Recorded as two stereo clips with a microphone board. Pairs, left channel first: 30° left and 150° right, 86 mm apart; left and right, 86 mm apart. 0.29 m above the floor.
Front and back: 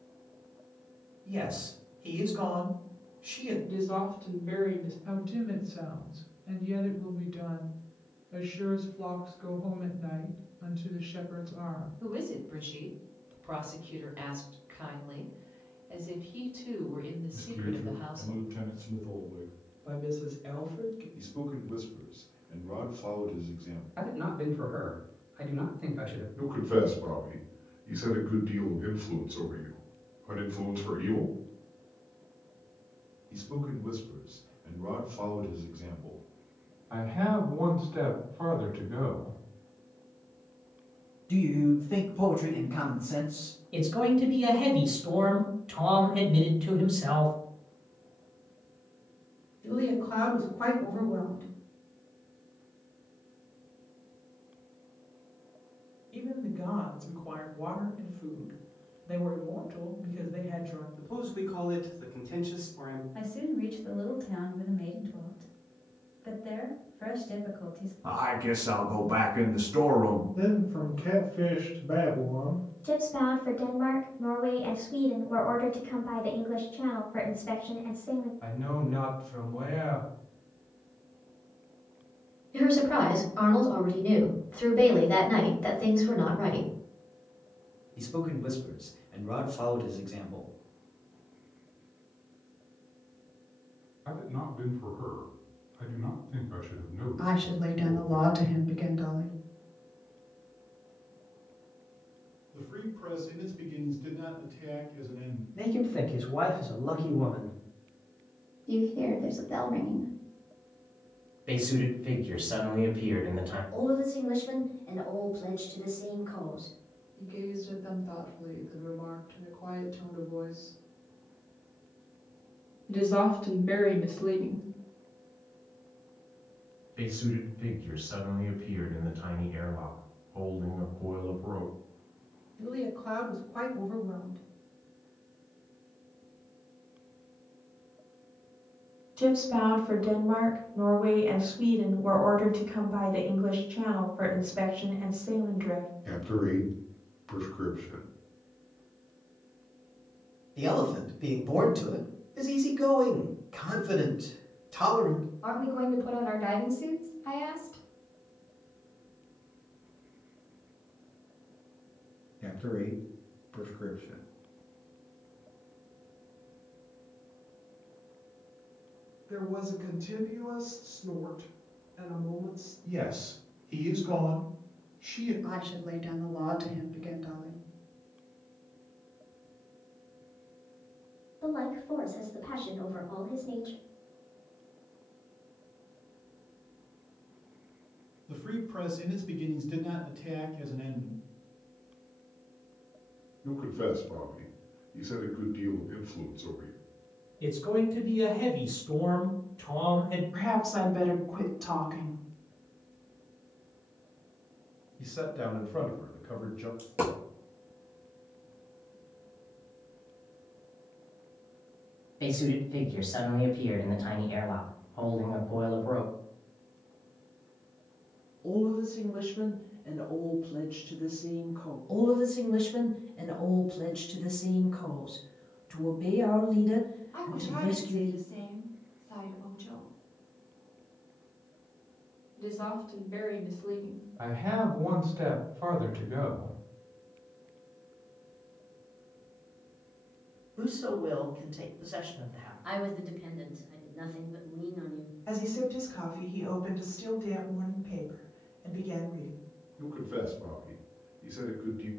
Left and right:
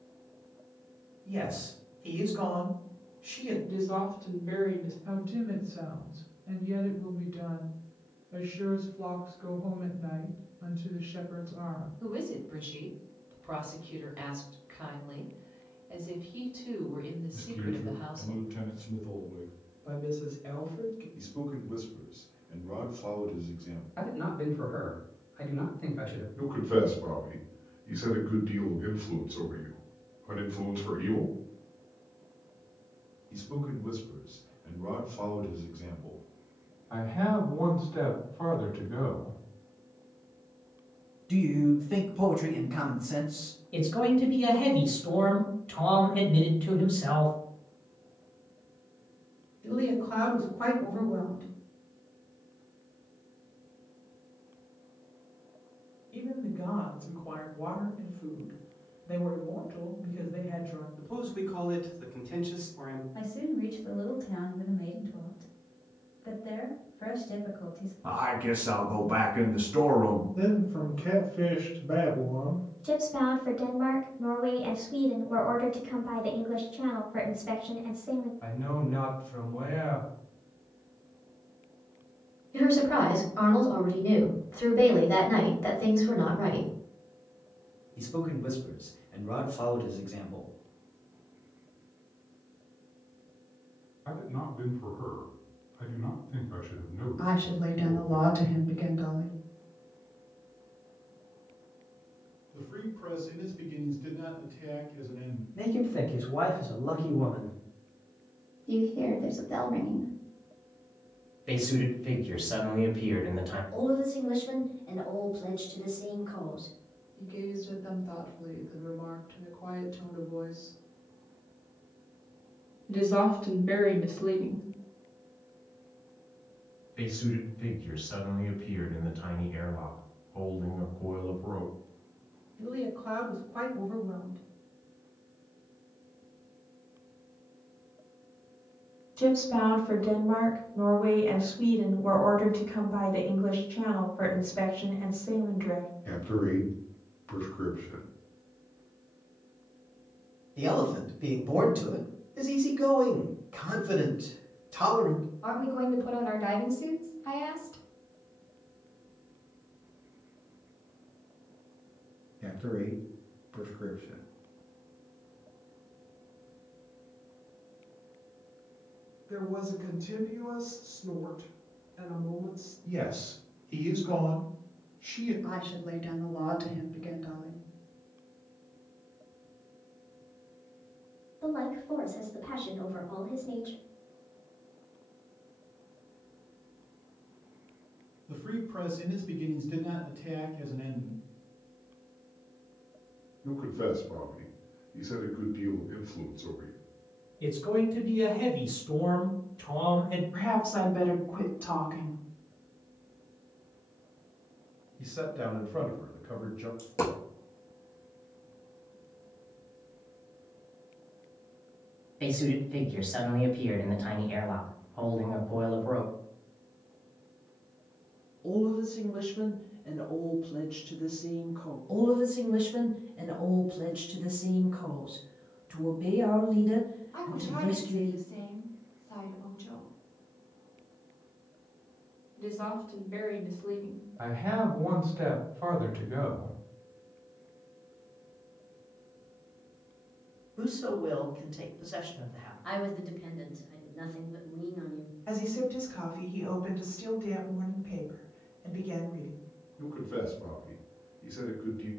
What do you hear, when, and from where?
1.2 s a man speaking: 145° right, 1.5 m
3.6 s a woman speaking: 80° left, 1.9 m
5.0 s a woman speaking: 70° right, 1.1 m
12.0 s a woman speaking: 125° right, 0.9 m
17.3 s a man speaking: 170° right, 1.6 m
19.8 s a woman speaking: 120° left, 1.4 m
21.1 s a man speaking: 25° left, 1.5 m
24.0 s a man speaking: 150° left, 1.1 m
26.4 s a man speaking: 135° right, 1.5 m
33.3 s a man speaking: 150° left, 1.6 m
36.9 s a man speaking: 155° left, 1.5 m
41.3 s a man speaking: 5° right, 1.0 m
43.7 s a man speaking: 145° left, 1.3 m
49.6 s a woman speaking: 45° left, 1.6 m
56.1 s a woman speaking: 100° left, 0.9 m
61.0 s a man speaking: 25° left, 1.8 m
63.1 s a woman speaking: 110° left, 1.5 m
68.0 s a man speaking: 150° right, 1.2 m
70.3 s a man speaking: 35° left, 1.1 m
72.8 s a woman speaking: 20° right, 1.1 m
78.4 s a man speaking: 85° left, 1.1 m
82.5 s a woman speaking: 75° left, 1.0 m
88.0 s a man speaking: 105° left, 1.0 m
94.0 s a man speaking: 120° left, 1.7 m
97.2 s a woman speaking: 120° left, 1.2 m
102.5 s a man speaking: 125° right, 1.7 m
105.5 s a man speaking: 85° left, 1.3 m
108.7 s a woman speaking: 50° left, 0.9 m
111.5 s a man speaking: 170° right, 0.9 m
113.7 s a woman speaking: 80° left, 1.9 m
117.2 s a woman speaking: 60° left, 2.0 m
122.9 s a woman speaking: 40° left, 1.1 m
127.0 s a man speaking: 160° left, 2.0 m
132.6 s a woman speaking: 45° right, 1.1 m
139.2 s a woman speaking: 145° left, 1.6 m
146.1 s a man speaking: 120° left, 1.1 m
150.6 s a man speaking: 75° right, 0.9 m
155.4 s a woman speaking: 65° left, 1.6 m
162.4 s a man speaking: 25° right, 1.2 m
169.3 s a woman speaking: 120° right, 1.5 m
172.8 s a man speaking: 140° left, 1.3 m
175.4 s a woman speaking: 140° left, 0.9 m
181.4 s a woman speaking: 35° left, 1.4 m
188.3 s a man speaking: 85° right, 1.0 m
193.4 s a man speaking: 80° left, 1.3 m
197.4 s a man speaking: 75° left, 2.0 m
200.3 s a woman speaking: 115° left, 0.9 m
205.0 s a man speaking: 40° right, 1.0 m
206.8 s a dropped coin: 145° left, 0.9 m
212.2 s a man speaking: 20° left, 1.5 m
218.4 s a woman speaking: 20° left, 1.0 m
221.9 s a woman speaking: 35° right, 1.1 m
227.1 s a woman speaking: 60° left, 1.2 m
232.4 s a woman speaking: 40° left, 1.7 m
234.2 s a man speaking: 135° right, 1.1 m
240.6 s a man speaking: 165° right, 0.9 m
242.6 s a woman speaking: 160° left, 0.9 m
245.3 s a woman speaking: 45° left, 1.5 m
249.8 s a man speaking: 150° left, 1.5 m